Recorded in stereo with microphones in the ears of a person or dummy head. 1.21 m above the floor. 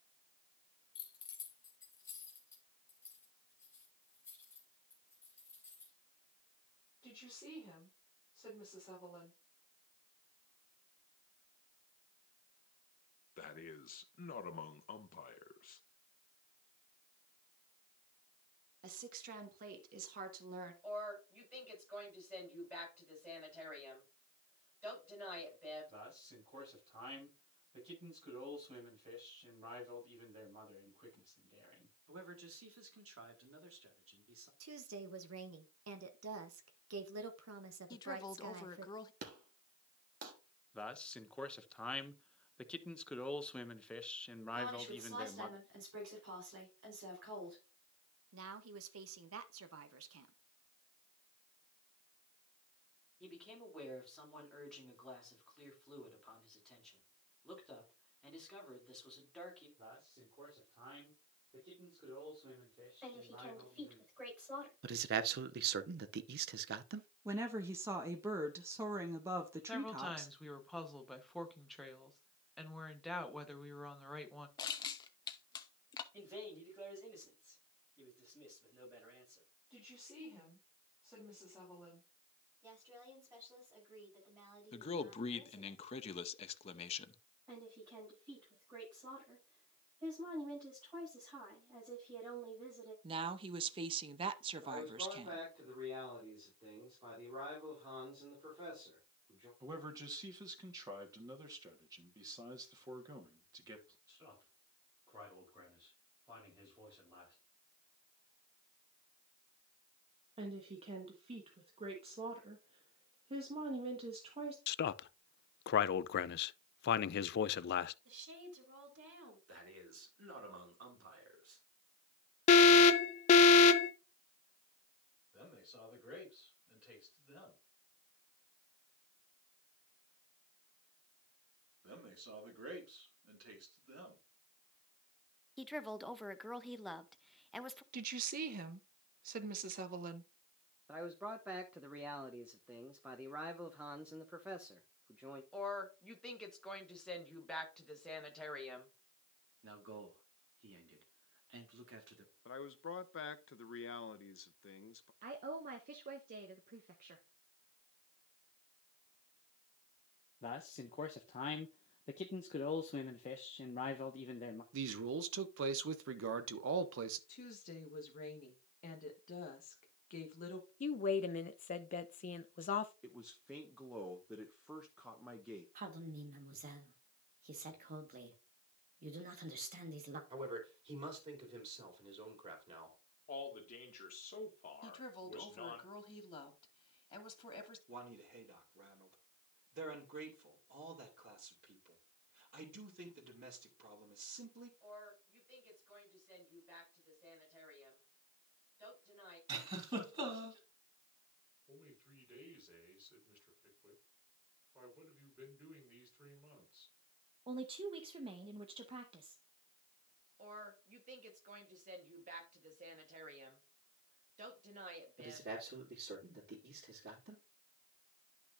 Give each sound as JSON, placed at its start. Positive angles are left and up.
{"t": 0.9, "sound": "keys jangling", "side_deg": 25, "distance_m": 0.6}
{"t": 7.0, "sound": "a woman speaking", "side_deg": -10, "distance_m": 4.0}
{"t": 13.4, "sound": "a man speaking", "side_deg": 40, "distance_m": 0.8}
{"t": 18.8, "sound": "a woman speaking", "side_deg": -50, "distance_m": 1.2}
{"t": 20.8, "sound": "a woman speaking", "side_deg": -10, "distance_m": 7.0}
{"t": 25.9, "sound": "a man speaking", "side_deg": -35, "distance_m": 6.0}
{"t": 32.1, "sound": "a man speaking", "side_deg": -70, "distance_m": 1.8}
{"t": 34.6, "sound": "a woman speaking", "side_deg": -90, "distance_m": 1.0}
{"t": 37.9, "sound": "a woman speaking", "side_deg": 25, "distance_m": 0.8}
{"t": 39.2, "sound": "an explosion", "side_deg": -50, "distance_m": 1.3}
{"t": 40.7, "sound": "a man speaking", "side_deg": 5, "distance_m": 0.9}
{"t": 44.5, "sound": "a woman speaking", "side_deg": -65, "distance_m": 4.5}
{"t": 48.3, "sound": "a woman speaking", "side_deg": -85, "distance_m": 1.0}
{"t": 53.2, "sound": "a man speaking", "side_deg": 5, "distance_m": 3.0}
{"t": 59.8, "sound": "a man speaking", "side_deg": -25, "distance_m": 3.5}
{"t": 63.0, "sound": "a woman speaking", "side_deg": -5, "distance_m": 6.5}
{"t": 64.8, "sound": "a man speaking", "side_deg": -60, "distance_m": 0.6}
{"t": 67.2, "sound": "a woman speaking", "side_deg": -20, "distance_m": 0.6}
{"t": 69.7, "sound": "a woman speaking", "side_deg": 0, "distance_m": 1.1}
{"t": 74.6, "sound": "crushing", "side_deg": 25, "distance_m": 0.7}
{"t": 76.1, "sound": "a man speaking", "side_deg": -15, "distance_m": 7.0}
{"t": 79.7, "sound": "a woman speaking", "side_deg": -5, "distance_m": 4.5}
{"t": 82.6, "sound": "a woman speaking", "side_deg": -15, "distance_m": 7.0}
{"t": 84.7, "sound": "a man speaking", "side_deg": 35, "distance_m": 0.8}
{"t": 87.5, "sound": "a woman speaking", "side_deg": -20, "distance_m": 6.5}
{"t": 93.0, "sound": "a woman speaking", "side_deg": -30, "distance_m": 0.6}
{"t": 94.6, "sound": "a man speaking", "side_deg": -25, "distance_m": 3.5}
{"t": 99.6, "sound": "a man speaking", "side_deg": -20, "distance_m": 1.3}
{"t": 104.1, "sound": "a man speaking", "side_deg": -15, "distance_m": 4.0}
{"t": 110.4, "sound": "a woman speaking", "side_deg": -30, "distance_m": 1.3}
{"t": 114.7, "sound": "a man speaking", "side_deg": 60, "distance_m": 0.5}
{"t": 118.0, "sound": "a woman speaking", "side_deg": -70, "distance_m": 3.0}
{"t": 119.5, "sound": "a man speaking", "side_deg": -70, "distance_m": 3.0}
{"t": 122.5, "sound": "an alarm", "side_deg": 45, "distance_m": 0.6}
{"t": 125.3, "sound": "a man speaking", "side_deg": -5, "distance_m": 5.5}
{"t": 131.8, "sound": "a man speaking", "side_deg": -80, "distance_m": 2.5}
{"t": 135.6, "sound": "a woman speaking", "side_deg": 0, "distance_m": 0.7}
{"t": 137.9, "sound": "a woman speaking", "side_deg": -50, "distance_m": 0.9}
{"t": 140.9, "sound": "a man speaking", "side_deg": -5, "distance_m": 0.7}
{"t": 145.5, "sound": "a woman speaking", "side_deg": 5, "distance_m": 1.2}
{"t": 149.6, "sound": "a man speaking", "side_deg": -70, "distance_m": 1.6}
{"t": 152.4, "sound": "a man speaking", "side_deg": 65, "distance_m": 0.7}
{"t": 155.2, "sound": "a woman speaking", "side_deg": -50, "distance_m": 0.9}
{"t": 160.4, "sound": "a man speaking", "side_deg": 30, "distance_m": 0.6}
{"t": 164.7, "sound": "a man speaking", "side_deg": -75, "distance_m": 0.7}
{"t": 167.3, "sound": "a woman speaking", "side_deg": 45, "distance_m": 1.3}
{"t": 170.8, "sound": "a woman speaking", "side_deg": 40, "distance_m": 0.7}
{"t": 173.0, "sound": "a man speaking", "side_deg": -5, "distance_m": 0.9}
{"t": 175.8, "sound": "a woman speaking", "side_deg": -45, "distance_m": 1.5}
{"t": 180.3, "sound": "a man speaking", "side_deg": -35, "distance_m": 3.0}
{"t": 183.3, "sound": "a man speaking", "side_deg": 45, "distance_m": 2.0}
{"t": 184.8, "sound": "a woman speaking", "side_deg": 35, "distance_m": 1.8}
{"t": 187.9, "sound": "a man speaking", "side_deg": -55, "distance_m": 2.5}
{"t": 194.8, "sound": "a woman speaking", "side_deg": -10, "distance_m": 7.0}
{"t": 199.5, "sound": "a giggle", "side_deg": -30, "distance_m": 3.0}
{"t": 201.7, "sound": "a man speaking", "side_deg": -10, "distance_m": 4.0}
{"t": 207.5, "sound": "a woman speaking", "side_deg": -25, "distance_m": 0.7}
{"t": 210.4, "sound": "a woman speaking", "side_deg": -40, "distance_m": 1.2}
{"t": 215.2, "sound": "a man speaking", "side_deg": -55, "distance_m": 2.5}